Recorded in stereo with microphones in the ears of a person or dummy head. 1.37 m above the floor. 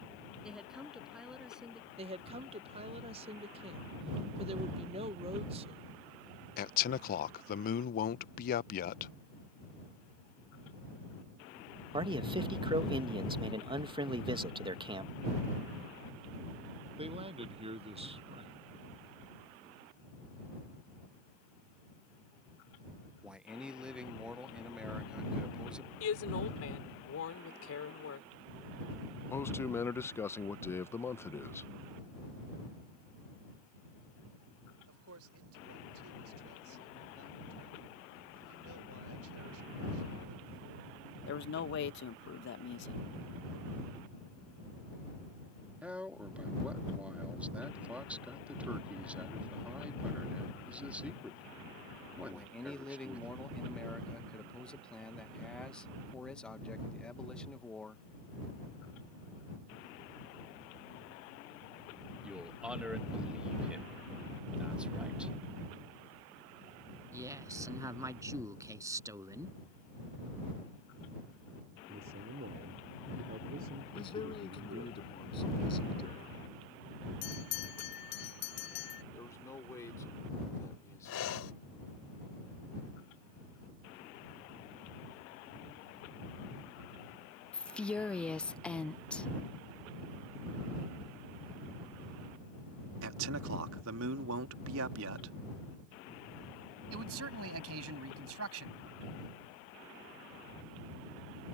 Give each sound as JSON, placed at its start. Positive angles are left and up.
{"t": 0.4, "sound": "a woman speaking", "side_deg": -5}
{"t": 2.0, "sound": "a woman speaking", "side_deg": -30}
{"t": 6.6, "sound": "a man speaking", "side_deg": 50}
{"t": 11.9, "sound": "a man speaking", "side_deg": -25}
{"t": 17.0, "sound": "a man speaking", "side_deg": -30}
{"t": 23.2, "sound": "a man speaking", "side_deg": -5}
{"t": 26.0, "sound": "a woman speaking", "side_deg": 80}
{"t": 29.3, "sound": "a man speaking", "side_deg": 10}
{"t": 34.9, "sound": "a man speaking", "side_deg": -80}
{"t": 41.3, "sound": "a man speaking", "side_deg": 60}
{"t": 45.8, "sound": "a man speaking", "side_deg": -5}
{"t": 52.3, "sound": "a man speaking", "side_deg": 10}
{"t": 62.2, "sound": "a man speaking", "side_deg": -5}
{"t": 67.1, "sound": "a woman speaking", "side_deg": -15}
{"t": 71.9, "sound": "a man speaking", "side_deg": -50}
{"t": 73.9, "sound": "a man speaking", "side_deg": 30}
{"t": 77.2, "sound": "a bell", "side_deg": 60}
{"t": 79.1, "sound": "a man speaking", "side_deg": 20}
{"t": 81.0, "sound": "breathing", "side_deg": 80}
{"t": 87.5, "sound": "a woman speaking", "side_deg": 5}
{"t": 93.0, "sound": "a man speaking", "side_deg": -80}
{"t": 96.9, "sound": "a man speaking", "side_deg": -80}